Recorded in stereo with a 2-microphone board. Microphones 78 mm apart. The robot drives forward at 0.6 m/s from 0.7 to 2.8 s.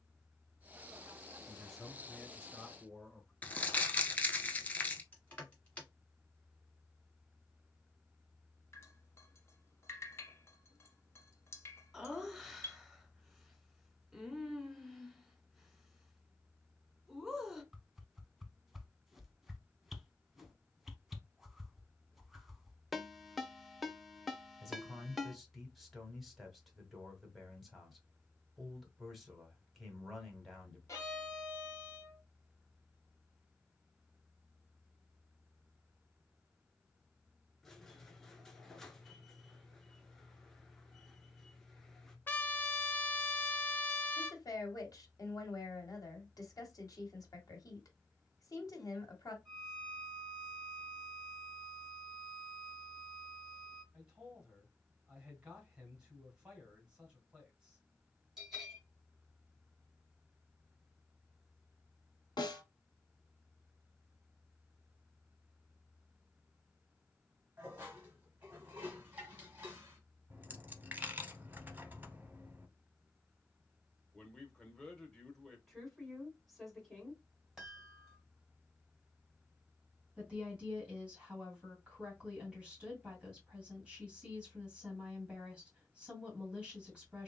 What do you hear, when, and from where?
1.5 s a man speaking: centre (ahead or behind), 0.9 m
3.4 s crumpling: 20° left (ahead or behind), 0.7 m
5.1 s crushing: 15° left (ahead or behind), 1.5 m
8.7 s dripping: 35° left (ahead or behind), 1.0 m
11.9 s laughter: centre (ahead or behind), 1.1 m
17.7 s a whoosh: 5° right (ahead or behind), 0.7 m
22.9 s a ringtone: centre (ahead or behind), 0.5 m
24.6 s a man speaking: centre (ahead or behind), 1.4 m
30.9 s a violin: 35° left (ahead or behind), 1.5 m
37.6 s a squeak: 5° left (ahead or behind), 0.8 m
42.3 s a trumpet: 25° left (ahead or behind), 0.6 m
44.2 s a woman speaking: 50° left (ahead or behind), 1.6 m
49.5 s a violin: 10° left (ahead or behind), 2 m
53.9 s a man speaking: 15° right (ahead or behind), 1.8 m
58.4 s a bell: 5° right (ahead or behind), 2.5 m
62.4 s a snare drum: 70° left (ahead or behind), 1.4 m
67.6 s dishes clattering: 25° right (ahead or behind), 1.4 m
70.3 s a dropped coin: 25° right (ahead or behind), 0.6 m
74.1 s a man speaking: 10° left (ahead or behind), 0.9 m
75.7 s a woman speaking: centre (ahead or behind), 2.5 m
77.6 s a chime: 5° right (ahead or behind), 1.5 m
80.2 s a woman speaking: 15° right (ahead or behind), 2 m